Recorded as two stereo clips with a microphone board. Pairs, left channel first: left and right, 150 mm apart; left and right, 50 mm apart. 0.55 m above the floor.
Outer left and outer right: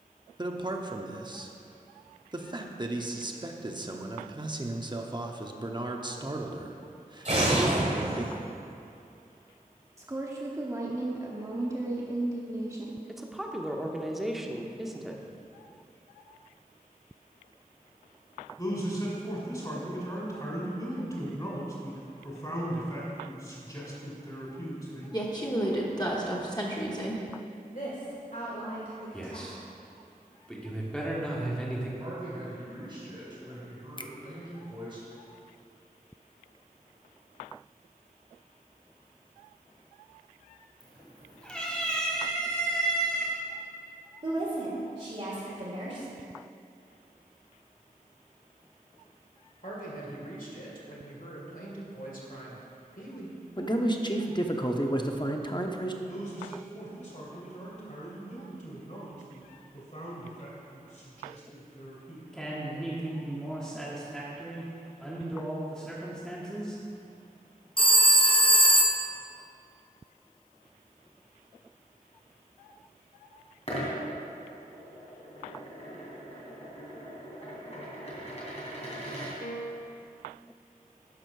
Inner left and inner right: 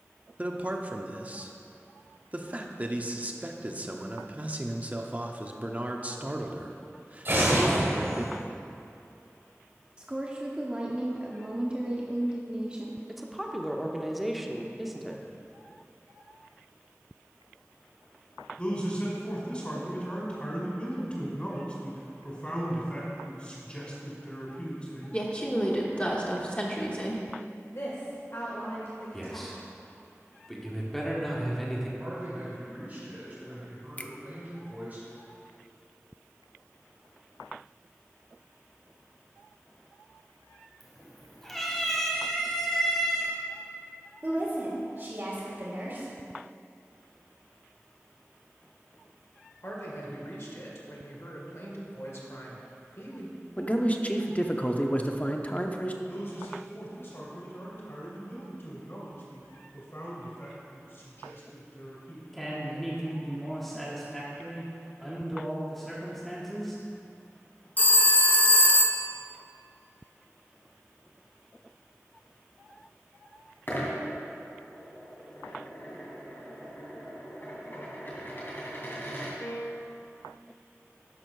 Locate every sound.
0.4 s a man speaking: 30° right (ahead or behind), 0.7 m
7.2 s an explosion: 50° right (ahead or behind), 1.9 m
10.0 s a woman speaking: 20° right (ahead or behind), 0.9 m
13.1 s a woman speaking: 5° right (ahead or behind), 0.8 m
18.6 s a man speaking: 25° left (ahead or behind), 1.8 m
25.1 s a woman speaking: 25° left (ahead or behind), 1.0 m
27.7 s a woman speaking: 60° left (ahead or behind), 2.0 m
29.1 s a man speaking: 5° left (ahead or behind), 1.6 m
32.0 s a man speaking: 35° right (ahead or behind), 3.5 m
34.0 s a finger snap: 30° left (ahead or behind), 0.5 m
40.8 s a cat meowing: 5° left (ahead or behind), 1.6 m
44.2 s a woman speaking: 50° right (ahead or behind), 1.9 m
49.6 s a man speaking: 60° left (ahead or behind), 1.9 m
53.6 s a man speaking: 30° left (ahead or behind), 0.7 m
56.1 s a man speaking: 50° left (ahead or behind), 2.5 m
62.3 s a woman speaking: 5° left (ahead or behind), 1.3 m
67.8 s a phone ringing: 35° left (ahead or behind), 0.5 m
73.7 s a dropped coin: 45° left (ahead or behind), 2 m
79.4 s a piano: 70° left (ahead or behind), 0.7 m